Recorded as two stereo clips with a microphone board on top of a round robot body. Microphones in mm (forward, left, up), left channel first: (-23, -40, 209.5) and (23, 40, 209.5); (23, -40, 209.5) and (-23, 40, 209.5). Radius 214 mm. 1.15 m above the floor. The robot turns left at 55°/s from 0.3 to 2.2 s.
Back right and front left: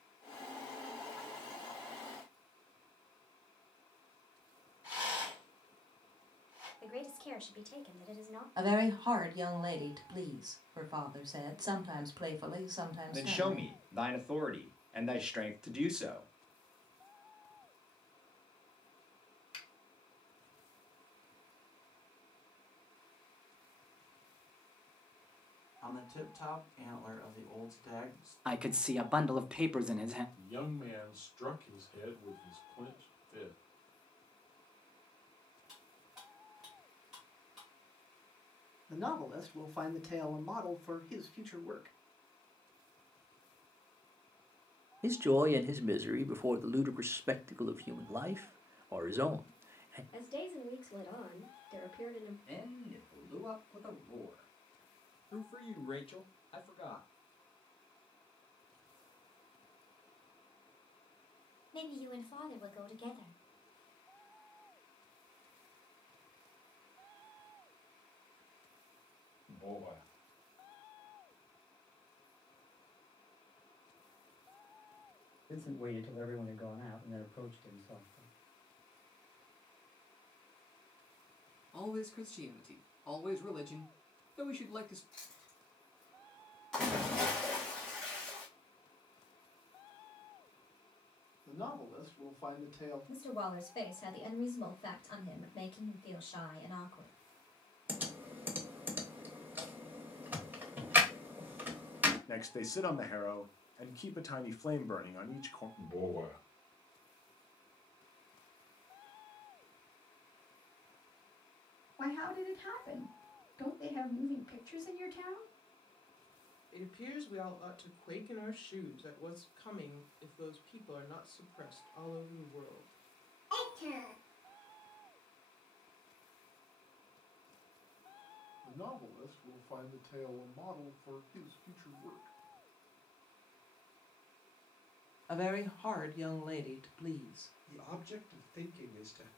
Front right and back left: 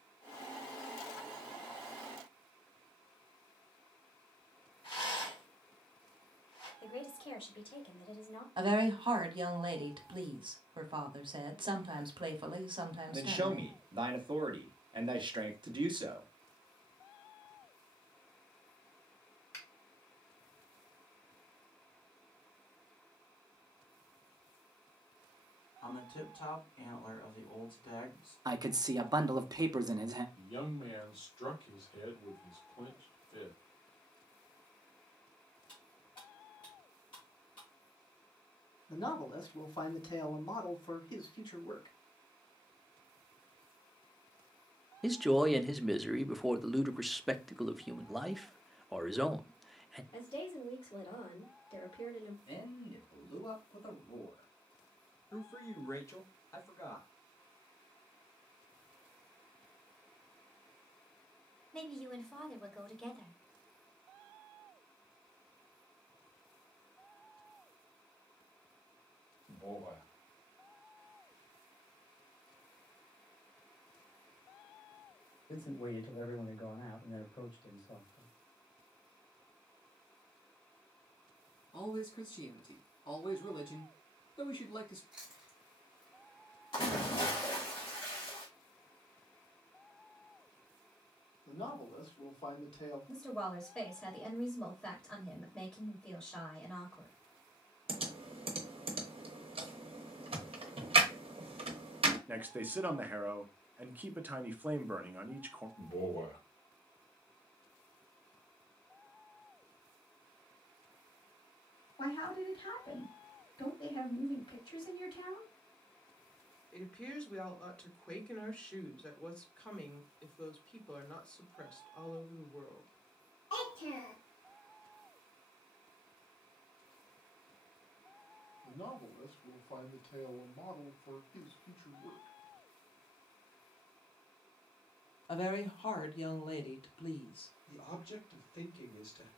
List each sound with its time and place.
4.8 s a rattle: 80° right, 3 m
6.8 s a woman speaking: 40° right, 1.1 m
8.6 s a woman speaking: 100° left, 1.0 m
13.1 s a man speaking: 145° left, 0.9 m
19.5 s a finger snap: 120° right, 1.2 m
25.8 s a man speaking: 70° right, 2.5 m
28.4 s a man speaking: 135° left, 0.7 m
30.4 s a man speaking: 65° right, 1.9 m
35.7 s cutlery clinking: 25° right, 0.8 m
38.9 s a man speaking: 35° right, 1.4 m
45.0 s a man speaking: 30° left, 0.6 m
50.1 s a woman speaking: 85° right, 1.6 m
52.5 s a man speaking: 50° right, 1.9 m
55.3 s a man speaking: 115° right, 0.8 m
61.7 s a woman speaking: 140° right, 1.3 m
69.5 s a man speaking: 125° right, 1.2 m
75.5 s a man speaking: 70° right, 2.5 m
81.7 s a man speaking: 40° right, 1.9 m
85.1 s chewing: 160° right, 1.3 m
86.7 s a splash: 35° right, 1.5 m
91.5 s a man speaking: 75° right, 2 m
93.1 s a woman speaking: 140° right, 1.2 m
97.9 s typing on a keyboard: 130° left, 0.7 m
102.3 s a man speaking: 170° right, 0.7 m
105.8 s a man speaking: 65° right, 1.5 m
112.0 s a woman speaking: 70° right, 2.5 m
116.7 s a woman speaking: 135° right, 1.2 m
123.5 s a child speaking: 35° right, 1.1 m
128.6 s a man speaking: 60° right, 1.0 m
135.3 s a woman speaking: 45° right, 0.7 m
137.7 s a man speaking: 60° right, 1.9 m